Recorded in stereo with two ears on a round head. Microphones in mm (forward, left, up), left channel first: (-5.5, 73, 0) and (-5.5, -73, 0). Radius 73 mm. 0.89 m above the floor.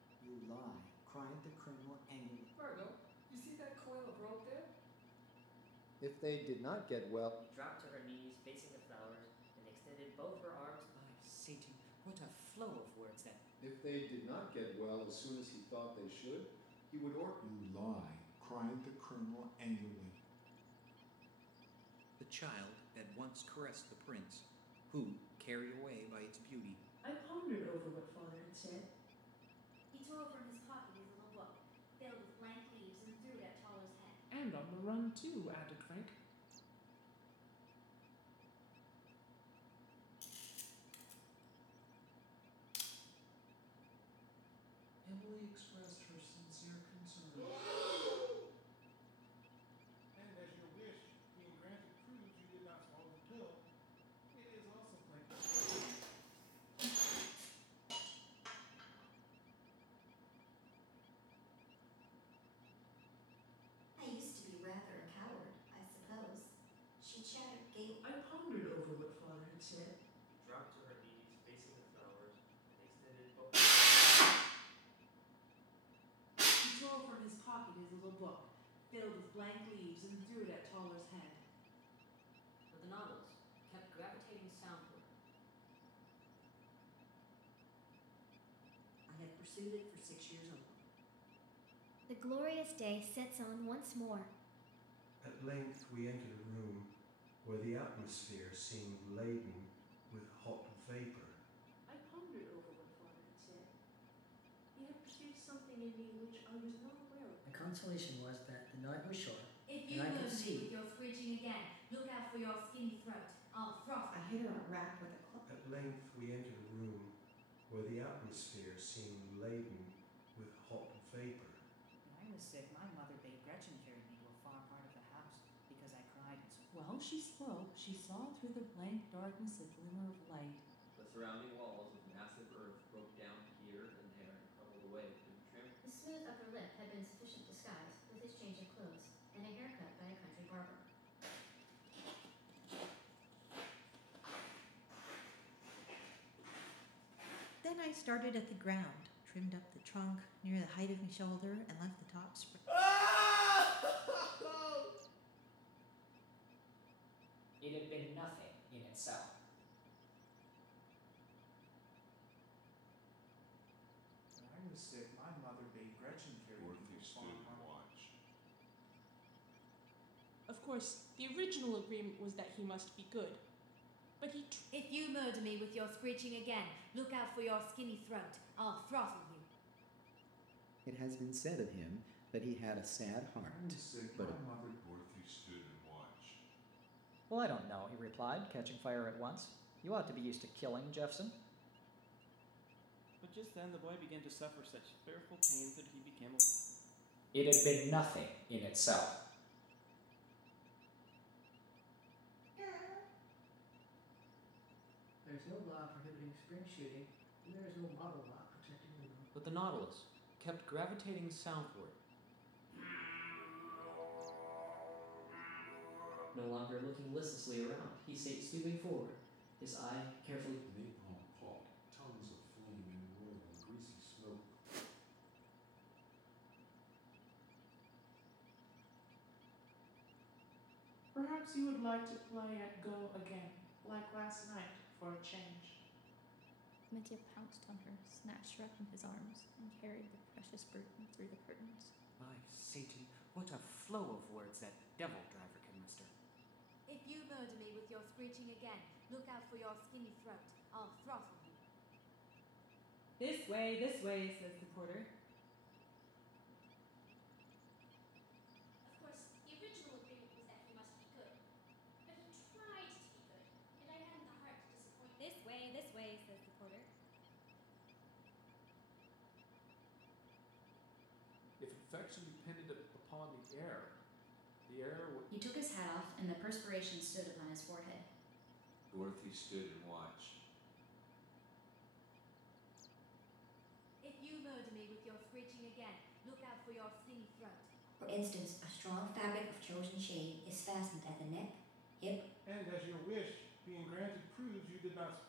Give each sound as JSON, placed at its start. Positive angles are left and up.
{"t": 0.2, "sound": "a man speaking", "side_deg": 20, "distance_m": 1.1}
{"t": 2.6, "sound": "a man speaking", "side_deg": -70, "distance_m": 3.0}
{"t": 6.0, "sound": "a man speaking", "side_deg": 20, "distance_m": 0.5}
{"t": 7.4, "sound": "a man speaking", "side_deg": 5, "distance_m": 1.7}
{"t": 10.9, "sound": "a man speaking", "side_deg": -45, "distance_m": 0.8}
{"t": 13.6, "sound": "a man speaking", "side_deg": 55, "distance_m": 1.8}
{"t": 17.4, "sound": "a man speaking", "side_deg": -5, "distance_m": 1.1}
{"t": 22.2, "sound": "a man speaking", "side_deg": -55, "distance_m": 0.6}
{"t": 27.0, "sound": "a woman speaking", "side_deg": 15, "distance_m": 3.0}
{"t": 29.9, "sound": "a woman speaking", "side_deg": -55, "distance_m": 3.0}
{"t": 34.3, "sound": "a woman speaking", "side_deg": 30, "distance_m": 0.7}
{"t": 40.2, "sound": "a camera shutter", "side_deg": 40, "distance_m": 0.7}
{"t": 45.0, "sound": "a woman speaking", "side_deg": -80, "distance_m": 4.0}
{"t": 47.3, "sound": "breathing", "side_deg": -65, "distance_m": 3.5}
{"t": 50.1, "sound": "a man speaking", "side_deg": 30, "distance_m": 1.3}
{"t": 55.3, "sound": "dishes clattering", "side_deg": -30, "distance_m": 0.8}
{"t": 57.4, "sound": "a hiss", "side_deg": 0, "distance_m": 1.3}
{"t": 64.0, "sound": "a woman speaking", "side_deg": -80, "distance_m": 3.5}
{"t": 68.0, "sound": "a woman speaking", "side_deg": 85, "distance_m": 4.0}
{"t": 70.3, "sound": "a man speaking", "side_deg": -80, "distance_m": 3.5}
{"t": 73.5, "sound": "a drill", "side_deg": -45, "distance_m": 2.0}
{"t": 76.6, "sound": "a woman speaking", "side_deg": 45, "distance_m": 1.6}
{"t": 82.7, "sound": "a man speaking", "side_deg": 25, "distance_m": 2.0}
{"t": 89.1, "sound": "a woman speaking", "side_deg": -30, "distance_m": 1.7}
{"t": 92.1, "sound": "a woman speaking", "side_deg": -50, "distance_m": 0.7}
{"t": 95.2, "sound": "a man speaking", "side_deg": -70, "distance_m": 3.0}
{"t": 101.9, "sound": "a woman speaking", "side_deg": -25, "distance_m": 2.5}
{"t": 107.5, "sound": "a man speaking", "side_deg": 65, "distance_m": 1.2}
{"t": 109.7, "sound": "a woman speaking", "side_deg": 30, "distance_m": 4.0}
{"t": 114.1, "sound": "a woman speaking", "side_deg": -50, "distance_m": 3.0}
{"t": 115.5, "sound": "a man speaking", "side_deg": -70, "distance_m": 3.0}
{"t": 122.0, "sound": "a man speaking", "side_deg": -40, "distance_m": 1.1}
{"t": 126.7, "sound": "a woman speaking", "side_deg": 25, "distance_m": 1.0}
{"t": 131.0, "sound": "a man speaking", "side_deg": -25, "distance_m": 1.8}
{"t": 135.8, "sound": "a woman speaking", "side_deg": -10, "distance_m": 2.5}
{"t": 141.2, "sound": "footsteps", "side_deg": -55, "distance_m": 1.6}
{"t": 147.6, "sound": "a woman speaking", "side_deg": 60, "distance_m": 0.5}
{"t": 152.7, "sound": "crying", "side_deg": 10, "distance_m": 1.1}
{"t": 157.6, "sound": "a man speaking", "side_deg": 30, "distance_m": 2.5}
{"t": 164.4, "sound": "a man speaking", "side_deg": -45, "distance_m": 2.0}
{"t": 166.6, "sound": "a man speaking", "side_deg": -30, "distance_m": 1.0}
{"t": 170.5, "sound": "a woman speaking", "side_deg": -30, "distance_m": 0.5}
{"t": 174.7, "sound": "a woman speaking", "side_deg": -45, "distance_m": 0.8}
{"t": 180.9, "sound": "a man speaking", "side_deg": -50, "distance_m": 0.6}
{"t": 183.3, "sound": "a man speaking", "side_deg": 25, "distance_m": 1.7}
{"t": 184.8, "sound": "a man speaking", "side_deg": -80, "distance_m": 4.0}
{"t": 187.3, "sound": "a man speaking", "side_deg": -15, "distance_m": 0.5}
{"t": 193.2, "sound": "a man speaking", "side_deg": -35, "distance_m": 0.6}
{"t": 195.4, "sound": "hammering", "side_deg": 60, "distance_m": 0.8}
{"t": 197.3, "sound": "a man speaking", "side_deg": 25, "distance_m": 1.0}
{"t": 202.6, "sound": "a child speaking", "side_deg": -55, "distance_m": 3.0}
{"t": 205.2, "sound": "a man speaking", "side_deg": 45, "distance_m": 2.0}
{"t": 209.3, "sound": "a man speaking", "side_deg": -25, "distance_m": 0.6}
{"t": 212.7, "sound": "singing", "side_deg": 30, "distance_m": 4.0}
{"t": 216.3, "sound": "a man speaking", "side_deg": -25, "distance_m": 1.4}
{"t": 220.7, "sound": "a man speaking", "side_deg": -50, "distance_m": 2.5}
{"t": 224.7, "sound": "a whoosh", "side_deg": -60, "distance_m": 0.6}
{"t": 231.2, "sound": "a woman speaking", "side_deg": 20, "distance_m": 2.5}
{"t": 236.9, "sound": "a woman speaking", "side_deg": 50, "distance_m": 0.6}
{"t": 242.2, "sound": "a man speaking", "side_deg": 10, "distance_m": 0.8}
{"t": 246.9, "sound": "a woman speaking", "side_deg": -20, "distance_m": 0.6}
{"t": 253.2, "sound": "a woman speaking", "side_deg": 30, "distance_m": 0.8}
{"t": 258.8, "sound": "a woman speaking", "side_deg": 45, "distance_m": 3.0}
{"t": 265.2, "sound": "a woman speaking", "side_deg": 35, "distance_m": 0.7}
{"t": 271.6, "sound": "a man speaking", "side_deg": 25, "distance_m": 0.9}
{"t": 275.3, "sound": "a woman speaking", "side_deg": -65, "distance_m": 1.3}
{"t": 278.9, "sound": "a man speaking", "side_deg": -25, "distance_m": 1.7}
{"t": 284.0, "sound": "a woman speaking", "side_deg": -5, "distance_m": 0.9}
{"t": 288.0, "sound": "a woman speaking", "side_deg": -45, "distance_m": 2.0}
{"t": 292.5, "sound": "a man speaking", "side_deg": -15, "distance_m": 1.1}